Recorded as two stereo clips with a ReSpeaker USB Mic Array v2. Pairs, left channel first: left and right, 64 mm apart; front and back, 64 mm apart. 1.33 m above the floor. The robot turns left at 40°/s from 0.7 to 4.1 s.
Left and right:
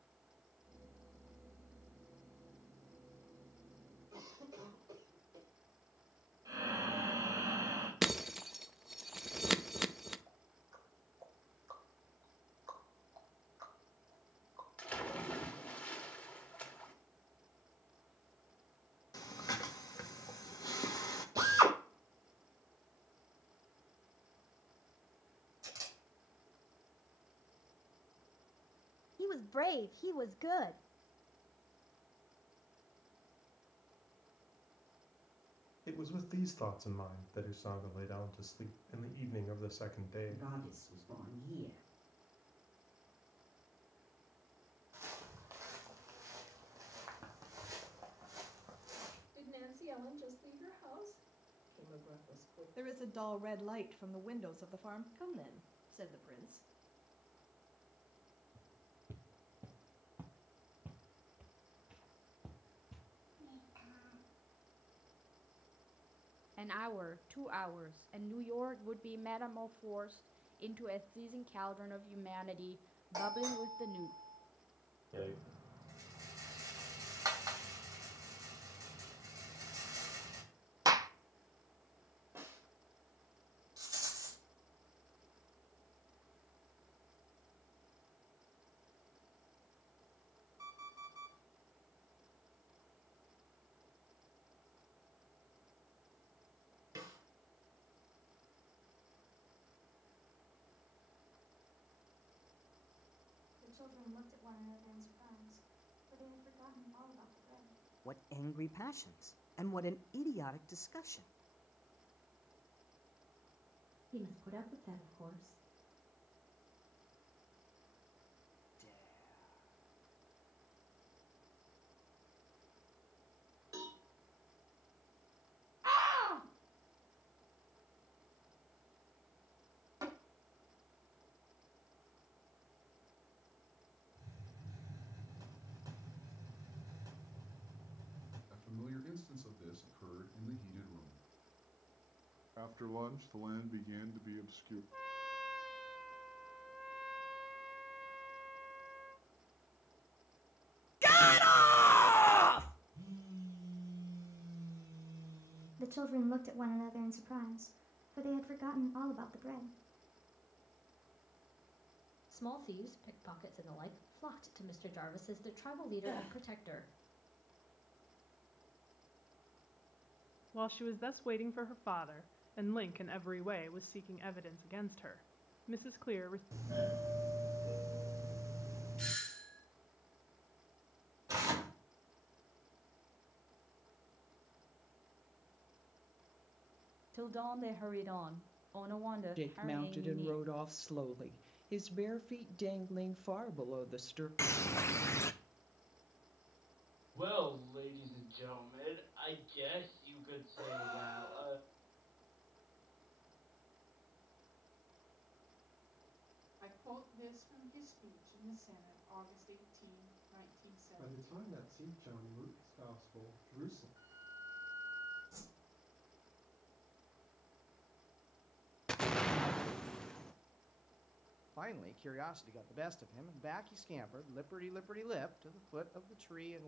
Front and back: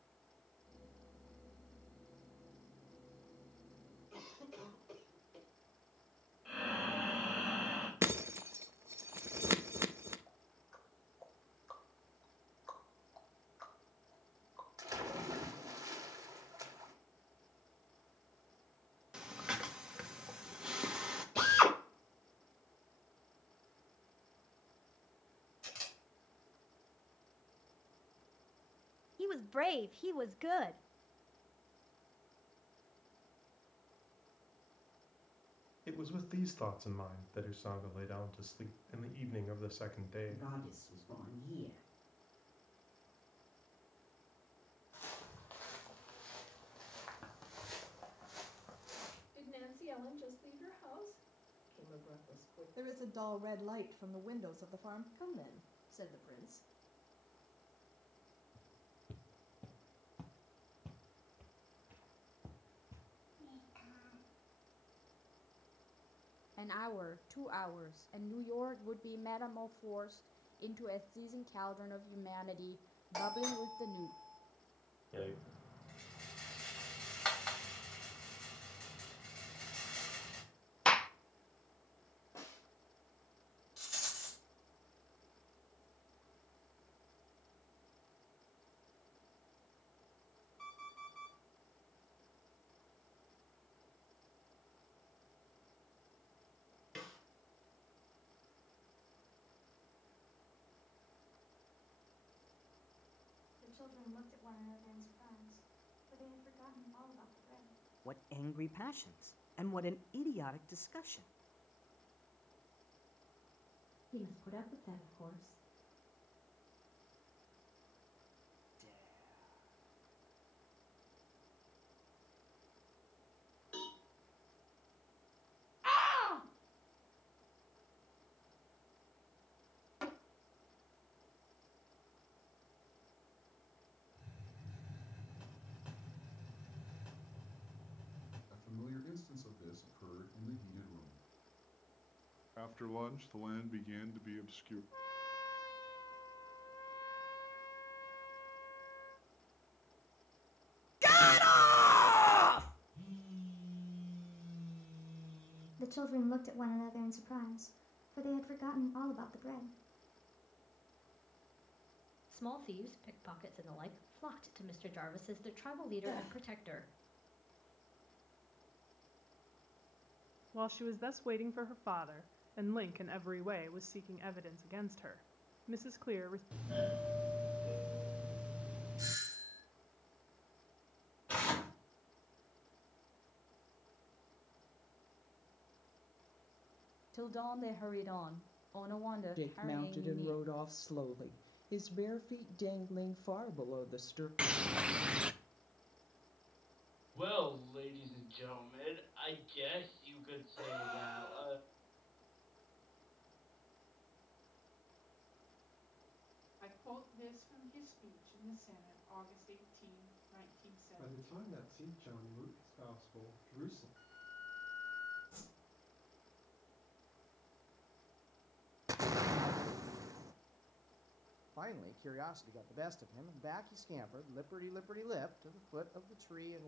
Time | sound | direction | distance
4.1 | a cough | 90° right | 5.5 m
6.5 | breathing | 90° right | 4.5 m
8.0 | breaking glass | 175° right | 0.7 m
10.3 | ticking | 80° right | 4 m
14.8 | a splash | 155° left | 1.9 m
19.1 | breathing | 105° left | 1.6 m
21.4 | a drill | 80° right | 6 m
25.6 | a camera shutter | 80° right | 6 m
29.2 | a woman speaking | 100° left | 0.5 m
35.9 | a man speaking | 75° left | 2 m
40.3 | a man speaking | 50° right | 3.5 m
44.9 | footsteps | 50° right | 2.5 m
49.3 | a woman speaking | 65° right | 5.5 m
52.8 | a woman speaking | 165° right | 1.2 m
55.1 | a woman speaking | 20° right | 1.4 m
58.5 | footsteps | 55° right | 2 m
63.3 | a child speaking | 70° right | 2.5 m
66.6 | a woman speaking | 25° right | 0.6 m
73.1 | a doorbell | 90° right | 7 m
75.1 | a rattle | 75° right | 2.5 m
80.8 | a gunshot | 75° right | 0.8 m
82.3 | a snare drum | 45° right | 3.5 m
83.8 | a rattle | 90° right | 7 m
90.6 | an alarm clock | 80° right | 6.5 m
97.0 | a snare drum | 85° right | 3.5 m
103.6 | a woman speaking | 70° right | 7.5 m
108.0 | a man speaking | 55° left | 0.6 m
114.1 | a woman speaking | 45° right | 1.9 m
118.8 | whispering | 135° left | 1.6 m
123.7 | a cowbell | 70° right | 5 m
125.8 | a scream | 95° right | 1.2 m
130.0 | tapping | 90° right | 5.5 m
134.2 | a hiss | 105° right | 5.5 m
138.5 | a man speaking | 15° right | 2.5 m
142.6 | a man speaking | 85° right | 0.9 m
144.9 | a trumpet | 5° right | 1.2 m
151.0 | a shout | 40° left | 0.6 m
152.9 | a phone buzzing | 75° right | 5.5 m
155.8 | a woman speaking | 40° right | 1.8 m
162.3 | a woman speaking | 70° left | 1.6 m
166.0 | a gasp | 30° left | 2.5 m
170.5 | a woman speaking | 145° left | 0.6 m
176.5 | a doorbell | 110° right | 0.7 m
179.0 | a doorbell | 165° left | 1.7 m
181.3 | tearing paper | 70° right | 4 m
187.1 | a woman speaking | 40° right | 1.0 m
189.4 | a woman speaking | 5° right | 1.0 m
194.4 | a bird | 110° left | 0.6 m
197.2 | laughter | 90° right | 5 m
200.6 | a gasp | 90° right | 4 m
206.6 | a woman speaking | 65° right | 5.5 m
211.0 | a man speaking | 65° right | 3.5 m
214.0 | a flute | 85° right | 2.5 m
215.3 | a whoosh | 65° right | 5.5 m
218.9 | an explosion | 170° left | 0.7 m
221.6 | a man speaking | 165° right | 0.7 m